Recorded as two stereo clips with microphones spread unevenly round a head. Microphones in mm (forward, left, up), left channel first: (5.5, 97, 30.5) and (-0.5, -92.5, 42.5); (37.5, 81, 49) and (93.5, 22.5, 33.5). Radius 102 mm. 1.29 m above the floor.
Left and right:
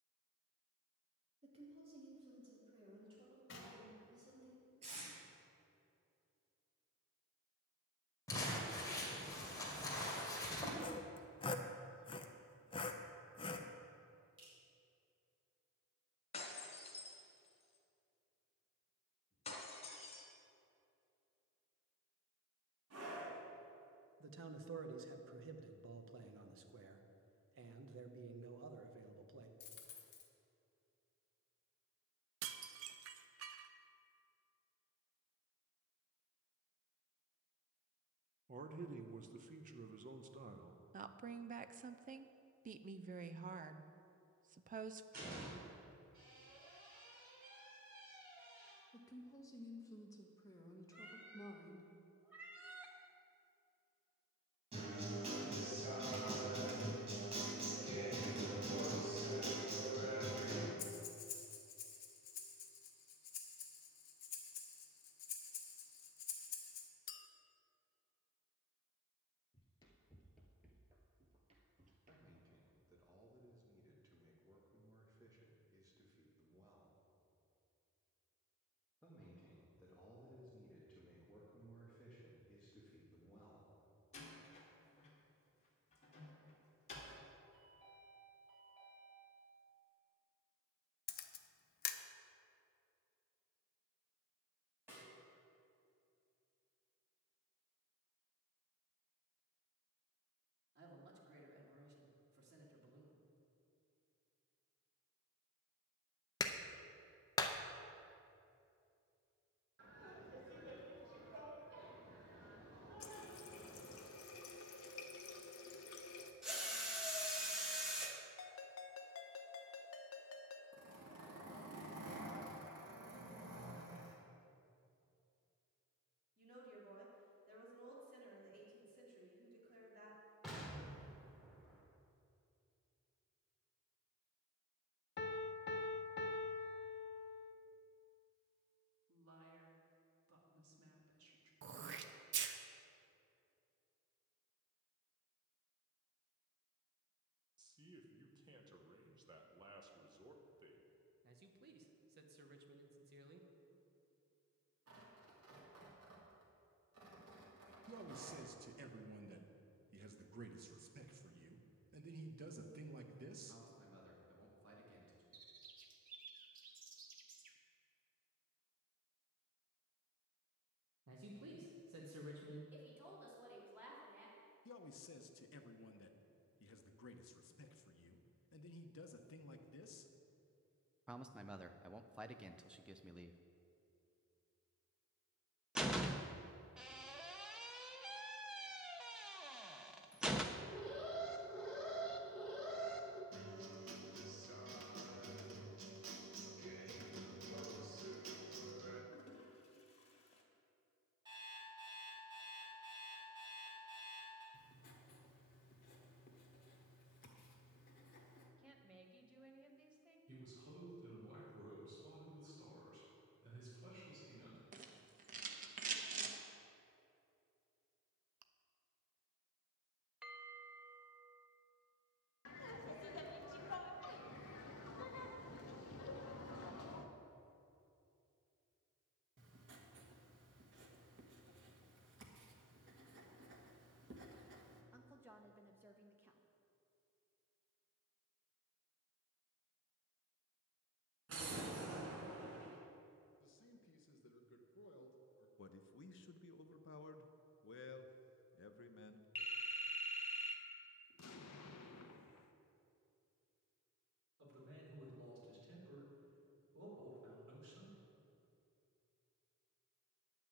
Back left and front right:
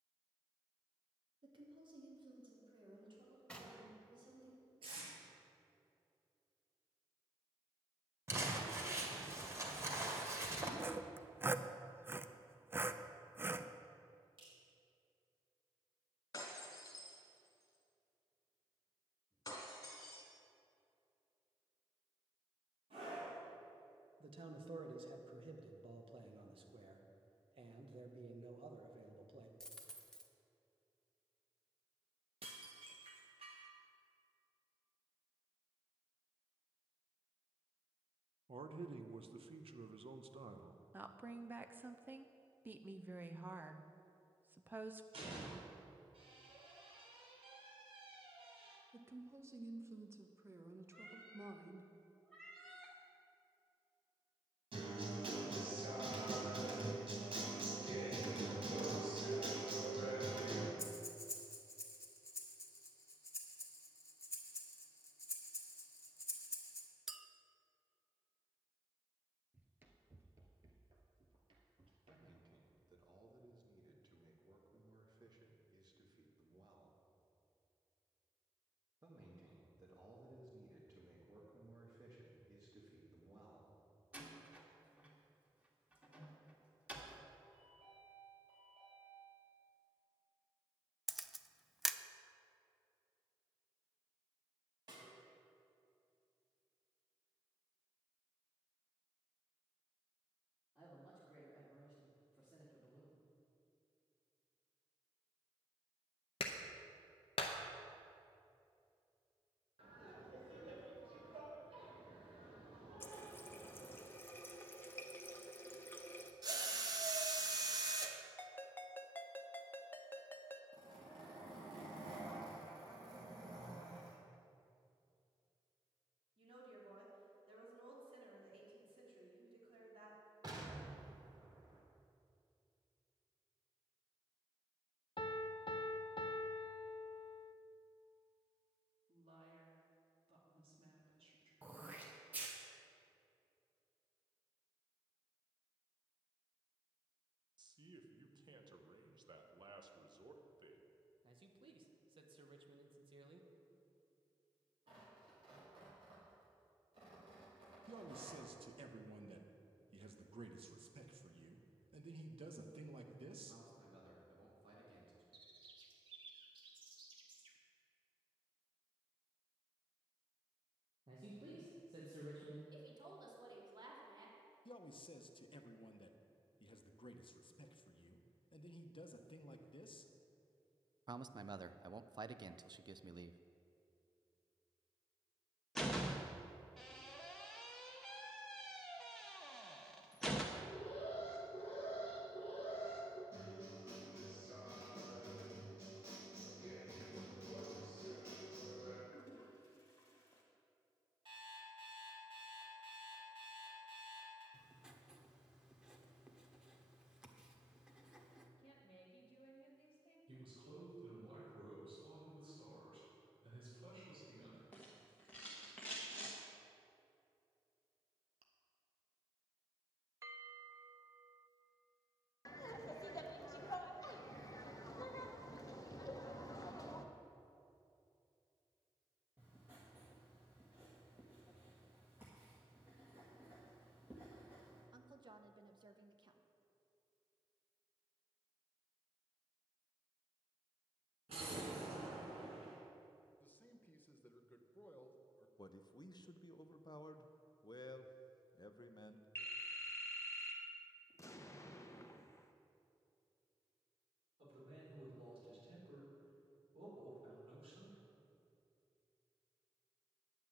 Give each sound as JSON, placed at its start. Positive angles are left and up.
{"t": 1.4, "sound": "a woman speaking", "azimuth_deg": -30, "distance_m": 2.5}
{"t": 3.5, "sound": "knocking", "azimuth_deg": 55, "distance_m": 2.0}
{"t": 4.8, "sound": "tape being pulled", "azimuth_deg": -35, "distance_m": 4.5}
{"t": 8.3, "sound": "crumpling", "azimuth_deg": 15, "distance_m": 2.0}
{"t": 10.8, "sound": "sawing", "azimuth_deg": 20, "distance_m": 0.6}
{"t": 14.4, "sound": "dripping", "azimuth_deg": -25, "distance_m": 5.0}
{"t": 16.3, "sound": "breaking glass", "azimuth_deg": 145, "distance_m": 1.6}
{"t": 22.9, "sound": "a scream", "azimuth_deg": -75, "distance_m": 4.5}
{"t": 24.2, "sound": "a man speaking", "azimuth_deg": -65, "distance_m": 1.0}
{"t": 29.6, "sound": "a dropped coin", "azimuth_deg": 60, "distance_m": 1.1}
{"t": 32.4, "sound": "dishes clattering", "azimuth_deg": -110, "distance_m": 0.6}
{"t": 38.5, "sound": "a man speaking", "azimuth_deg": -40, "distance_m": 0.8}
{"t": 40.9, "sound": "a woman speaking", "azimuth_deg": -80, "distance_m": 0.5}
{"t": 45.1, "sound": "a door slam", "azimuth_deg": -45, "distance_m": 4.0}
{"t": 48.9, "sound": "a woman speaking", "azimuth_deg": 15, "distance_m": 1.3}
{"t": 50.9, "sound": "a cat meowing", "azimuth_deg": -165, "distance_m": 0.8}
{"t": 54.7, "sound": "a guitar", "azimuth_deg": -30, "distance_m": 3.0}
{"t": 60.8, "sound": "breathing", "azimuth_deg": 85, "distance_m": 1.5}
{"t": 67.1, "sound": "a clink", "azimuth_deg": 45, "distance_m": 0.6}
{"t": 69.5, "sound": "running footsteps", "azimuth_deg": 30, "distance_m": 1.6}
{"t": 72.1, "sound": "a man speaking", "azimuth_deg": -20, "distance_m": 2.0}
{"t": 79.0, "sound": "a man speaking", "azimuth_deg": 0, "distance_m": 2.0}
{"t": 84.1, "sound": "a door slam", "azimuth_deg": 30, "distance_m": 2.0}
{"t": 87.5, "sound": "a chime", "azimuth_deg": -65, "distance_m": 5.0}
{"t": 91.1, "sound": "a camera shutter", "azimuth_deg": 40, "distance_m": 0.6}
{"t": 94.9, "sound": "a snare drum", "azimuth_deg": -15, "distance_m": 4.5}
{"t": 100.8, "sound": "a man speaking", "azimuth_deg": -130, "distance_m": 2.5}
{"t": 106.4, "sound": "a clap", "azimuth_deg": 160, "distance_m": 0.6}
{"t": 109.8, "sound": "laughter", "azimuth_deg": -55, "distance_m": 4.0}
{"t": 113.0, "sound": "a running tap", "azimuth_deg": 80, "distance_m": 0.8}
{"t": 116.4, "sound": "a drill", "azimuth_deg": -5, "distance_m": 1.4}
{"t": 118.4, "sound": "a ringtone", "azimuth_deg": 65, "distance_m": 1.0}
{"t": 120.7, "sound": "a zipper", "azimuth_deg": -85, "distance_m": 3.0}
{"t": 126.4, "sound": "a woman speaking", "azimuth_deg": -45, "distance_m": 3.0}
{"t": 130.4, "sound": "an explosion", "azimuth_deg": -5, "distance_m": 2.0}
{"t": 135.2, "sound": "a piano", "azimuth_deg": 110, "distance_m": 0.7}
{"t": 139.1, "sound": "a woman speaking", "azimuth_deg": -75, "distance_m": 2.0}
{"t": 141.6, "sound": "throat clearing", "azimuth_deg": -115, "distance_m": 0.8}
{"t": 147.6, "sound": "a man speaking", "azimuth_deg": -20, "distance_m": 1.2}
{"t": 151.2, "sound": "a man speaking", "azimuth_deg": -50, "distance_m": 1.2}
{"t": 154.9, "sound": "tearing paper", "azimuth_deg": -85, "distance_m": 3.0}
{"t": 157.9, "sound": "a man speaking", "azimuth_deg": -45, "distance_m": 1.1}
{"t": 163.5, "sound": "a man speaking", "azimuth_deg": -70, "distance_m": 3.0}
{"t": 165.3, "sound": "a bird", "azimuth_deg": -70, "distance_m": 0.9}
{"t": 171.1, "sound": "a man speaking", "azimuth_deg": -85, "distance_m": 1.3}
{"t": 172.7, "sound": "a woman speaking", "azimuth_deg": -10, "distance_m": 3.0}
{"t": 174.7, "sound": "a man speaking", "azimuth_deg": 110, "distance_m": 0.9}
{"t": 181.1, "sound": "a man speaking", "azimuth_deg": -5, "distance_m": 0.5}
{"t": 185.8, "sound": "a door slam", "azimuth_deg": -170, "distance_m": 0.5}
{"t": 190.5, "sound": "an alarm", "azimuth_deg": 180, "distance_m": 1.3}
{"t": 193.3, "sound": "a guitar", "azimuth_deg": -115, "distance_m": 1.6}
{"t": 199.1, "sound": "a toilet flushing", "azimuth_deg": 140, "distance_m": 1.3}
{"t": 201.2, "sound": "an alarm clock", "azimuth_deg": -20, "distance_m": 4.0}
{"t": 204.5, "sound": "writing", "azimuth_deg": 40, "distance_m": 1.4}
{"t": 208.6, "sound": "a woman speaking", "azimuth_deg": -175, "distance_m": 1.3}
{"t": 210.3, "sound": "a man speaking", "azimuth_deg": -40, "distance_m": 4.0}
{"t": 214.7, "sound": "a rattle", "azimuth_deg": -145, "distance_m": 0.9}
{"t": 218.4, "sound": "chewing", "azimuth_deg": -85, "distance_m": 0.5}
{"t": 220.2, "sound": "a bell", "azimuth_deg": -25, "distance_m": 0.6}
{"t": 222.4, "sound": "laughter", "azimuth_deg": 80, "distance_m": 1.3}
{"t": 229.4, "sound": "writing", "azimuth_deg": -125, "distance_m": 1.4}
{"t": 234.9, "sound": "a woman speaking", "azimuth_deg": -10, "distance_m": 1.1}
{"t": 241.3, "sound": "an explosion", "azimuth_deg": -75, "distance_m": 2.5}
{"t": 243.4, "sound": "a man speaking", "azimuth_deg": 60, "distance_m": 1.2}
{"t": 245.6, "sound": "a man speaking", "azimuth_deg": 90, "distance_m": 0.7}
{"t": 249.3, "sound": "a phone ringing", "azimuth_deg": 135, "distance_m": 0.7}
{"t": 251.1, "sound": "an explosion", "azimuth_deg": 90, "distance_m": 0.7}
{"t": 254.4, "sound": "a man speaking", "azimuth_deg": -60, "distance_m": 4.5}